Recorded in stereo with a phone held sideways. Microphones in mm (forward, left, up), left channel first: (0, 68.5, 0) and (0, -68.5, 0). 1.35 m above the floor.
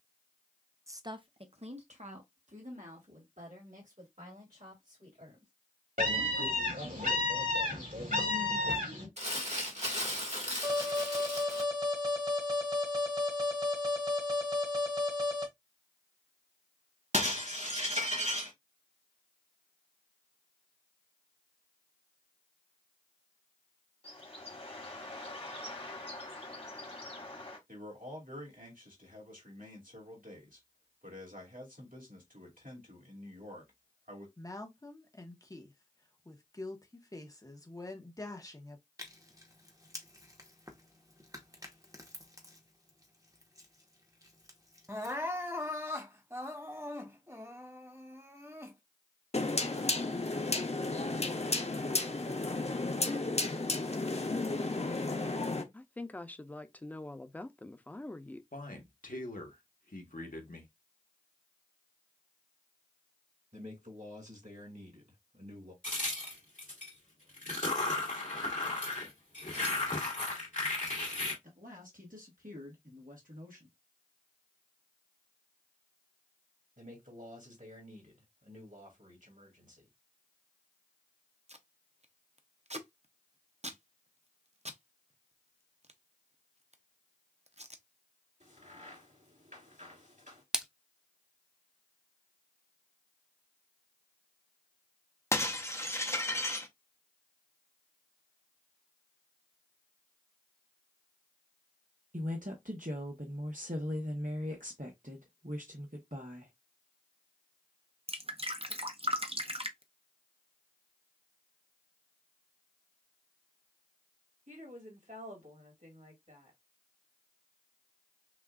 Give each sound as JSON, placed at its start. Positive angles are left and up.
{"t": 0.9, "sound": "a woman speaking", "side_deg": -20, "distance_m": 0.5}
{"t": 6.0, "sound": "a scream", "side_deg": -85, "distance_m": 2.5}
{"t": 9.2, "sound": "crumpling", "side_deg": -55, "distance_m": 1.6}
{"t": 10.6, "sound": "an alarm", "side_deg": -35, "distance_m": 1.4}
{"t": 17.1, "sound": "breaking glass", "side_deg": -60, "distance_m": 2.5}
{"t": 24.0, "sound": "a bird", "side_deg": 45, "distance_m": 1.3}
{"t": 27.7, "sound": "a man speaking", "side_deg": -80, "distance_m": 2.5}
{"t": 34.4, "sound": "a woman speaking", "side_deg": 25, "distance_m": 1.0}
{"t": 39.0, "sound": "tearing paper", "side_deg": -25, "distance_m": 1.0}
{"t": 44.9, "sound": "crying", "side_deg": -20, "distance_m": 0.9}
{"t": 49.3, "sound": "knocking", "side_deg": 50, "distance_m": 0.6}
{"t": 55.7, "sound": "a woman speaking", "side_deg": 10, "distance_m": 0.5}
{"t": 58.5, "sound": "a man speaking", "side_deg": 85, "distance_m": 1.3}
{"t": 63.5, "sound": "a man speaking", "side_deg": -65, "distance_m": 2.5}
{"t": 65.8, "sound": "a crack", "side_deg": 65, "distance_m": 2.0}
{"t": 71.4, "sound": "a man speaking", "side_deg": -85, "distance_m": 1.4}
{"t": 76.8, "sound": "a man speaking", "side_deg": -75, "distance_m": 2.5}
{"t": 81.5, "sound": "tape being pulled", "side_deg": -50, "distance_m": 0.6}
{"t": 88.4, "sound": "a crack", "side_deg": -65, "distance_m": 3.5}
{"t": 90.5, "sound": "a splash", "side_deg": -5, "distance_m": 0.5}
{"t": 95.3, "sound": "breaking glass", "side_deg": 20, "distance_m": 0.7}
{"t": 102.1, "sound": "a woman speaking", "side_deg": -75, "distance_m": 0.9}
{"t": 108.1, "sound": "dripping", "side_deg": -45, "distance_m": 0.6}
{"t": 114.5, "sound": "a woman speaking", "side_deg": -65, "distance_m": 2.0}